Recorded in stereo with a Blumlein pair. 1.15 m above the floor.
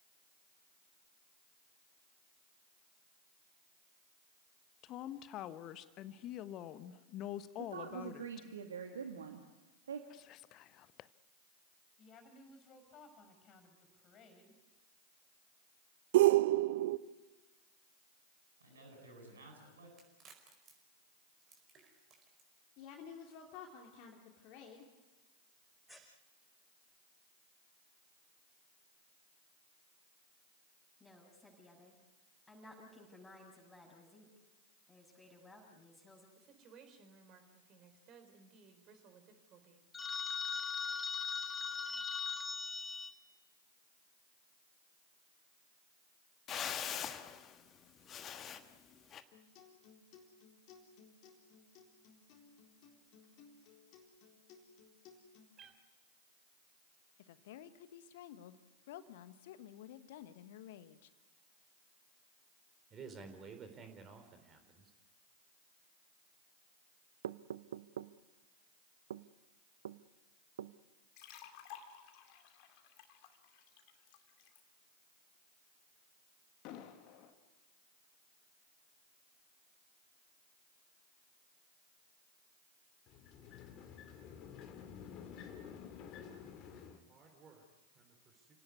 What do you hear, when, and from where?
4.8 s a woman speaking: 35° left, 1.2 m
7.6 s a woman speaking: 65° right, 1.9 m
10.1 s whispering: 35° left, 0.6 m
12.0 s a woman speaking: 30° left, 6 m
16.1 s a shout: 55° right, 0.6 m
18.6 s a man speaking: 70° right, 9.5 m
20.0 s a crack: 30° right, 5 m
22.8 s a woman speaking: 40° left, 3 m
25.9 s footsteps: straight ahead, 5.5 m
31.0 s a woman speaking: 10° left, 7 m
36.4 s a woman speaking: 35° right, 4.5 m
39.9 s a phone ringing: 15° left, 1.2 m
46.5 s a whoosh: 25° left, 1.4 m
49.3 s a guitar: 40° left, 4 m
55.6 s a cat meowing: 30° right, 2.5 m
57.2 s a woman speaking: 55° left, 1.5 m
62.9 s a man speaking: 25° right, 4 m
67.2 s knocking: 65° right, 0.6 m
71.2 s a splash: 45° left, 2.5 m
76.7 s an explosion: 40° left, 2 m
83.1 s a sliding door: 35° left, 2.5 m
87.1 s a man speaking: 25° right, 4 m